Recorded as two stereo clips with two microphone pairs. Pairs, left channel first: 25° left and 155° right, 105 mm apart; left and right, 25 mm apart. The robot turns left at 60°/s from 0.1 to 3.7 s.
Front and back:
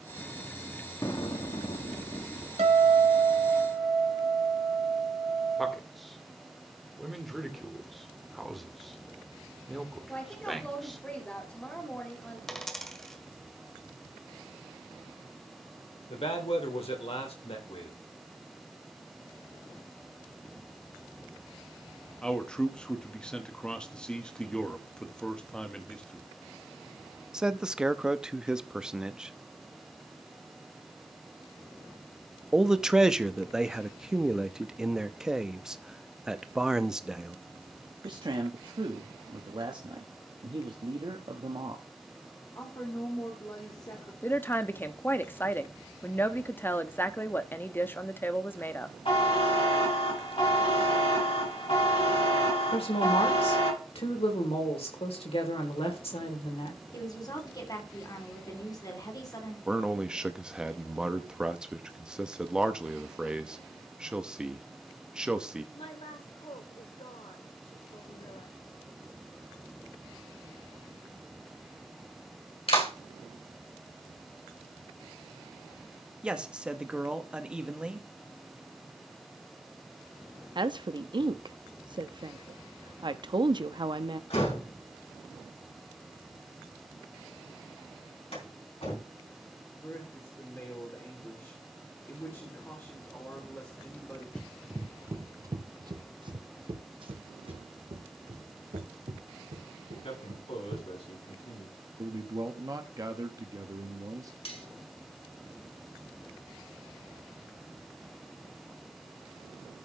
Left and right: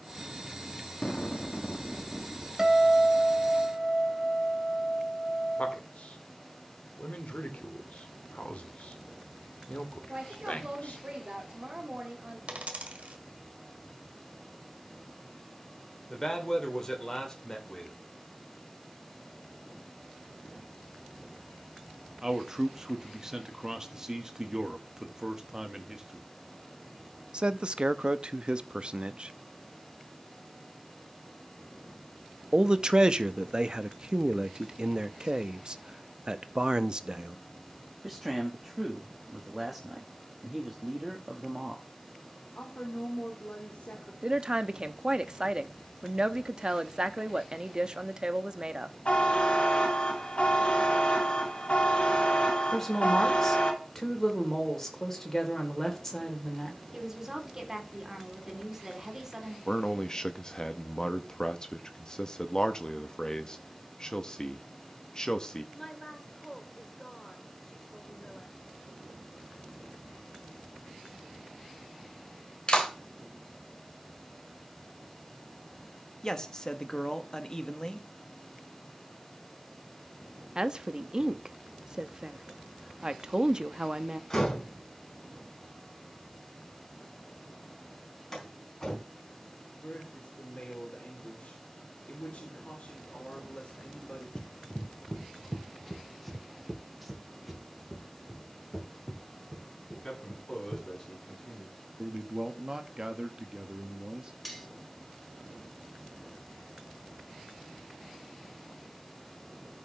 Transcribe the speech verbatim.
Buckets, women's ridicules, houses, nail clippers. Well, I think I'll blow the breeze out tomorrow morning on... The bad weather was at last met with. Our troops were to be sent across the seas to Europe for the first time in history, said the Scarecrow to his personage. All the treasure that they had accumulated in their caves at Barnesdale. Tristram, true, was the last night, and he was leader of them all. Offer no more bloody sacrifice. Dinner time became quite exciting, when nobody could tell exactly what any dish on the table was made of. Personal marks, two little moles close together on the left side of the neck. It was resolved to get back to the army with the news that a heavy southern... Byrne only shook his head and muttered threats which consisted largely of the phrase, "She'll see, she'll see." My last hope is gone, Yes, said the girl unevenly. As for the ink, said Frank, I told you how I met. Ruth is the mail of anguish, in which he cautions arm lest anybody... Captain Flood, as he continued, where they dwelt not gathered together in one.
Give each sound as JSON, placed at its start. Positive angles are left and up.
{"t": 1.0, "sound": "an explosion", "azimuth_deg": 75, "distance_m": 0.9}
{"t": 2.6, "sound": "a guitar", "azimuth_deg": -150, "distance_m": 3.5}
{"t": 5.6, "sound": "a man speaking", "azimuth_deg": 115, "distance_m": 1.9}
{"t": 10.1, "sound": "a woman speaking", "azimuth_deg": -50, "distance_m": 1.8}
{"t": 12.5, "sound": "a dropped coin", "azimuth_deg": -60, "distance_m": 1.6}
{"t": 16.1, "sound": "a man speaking", "azimuth_deg": 20, "distance_m": 2.5}
{"t": 22.2, "sound": "a man speaking", "azimuth_deg": -50, "distance_m": 1.1}
{"t": 27.3, "sound": "a man speaking", "azimuth_deg": -75, "distance_m": 0.6}
{"t": 32.5, "sound": "a man speaking", "azimuth_deg": -75, "distance_m": 0.6}
{"t": 38.0, "sound": "a man speaking", "azimuth_deg": -165, "distance_m": 1.2}
{"t": 42.5, "sound": "a woman speaking", "azimuth_deg": 80, "distance_m": 1.6}
{"t": 44.2, "sound": "a woman speaking", "azimuth_deg": -40, "distance_m": 0.8}
{"t": 49.0, "sound": "a buzzer", "azimuth_deg": 50, "distance_m": 3.5}
{"t": 52.7, "sound": "a woman speaking", "azimuth_deg": 15, "distance_m": 3.0}
{"t": 56.9, "sound": "a woman speaking", "azimuth_deg": -20, "distance_m": 2.5}
{"t": 59.7, "sound": "a man speaking", "azimuth_deg": 135, "distance_m": 0.7}
{"t": 65.7, "sound": "a woman speaking", "azimuth_deg": 15, "distance_m": 2.5}
{"t": 72.7, "sound": "a clap", "azimuth_deg": 45, "distance_m": 3.0}
{"t": 76.2, "sound": "a man speaking", "azimuth_deg": 135, "distance_m": 1.2}
{"t": 80.5, "sound": "a woman speaking", "azimuth_deg": -135, "distance_m": 0.7}
{"t": 84.3, "sound": "a door slam", "azimuth_deg": 20, "distance_m": 4.0}
{"t": 89.8, "sound": "a man speaking", "azimuth_deg": 90, "distance_m": 2.5}
{"t": 94.3, "sound": "running footsteps", "azimuth_deg": 105, "distance_m": 0.8}
{"t": 99.9, "sound": "a man speaking", "azimuth_deg": 30, "distance_m": 6.5}
{"t": 102.0, "sound": "a man speaking", "azimuth_deg": -130, "distance_m": 1.2}
{"t": 104.5, "sound": "cutlery clinking", "azimuth_deg": 0, "distance_m": 1.9}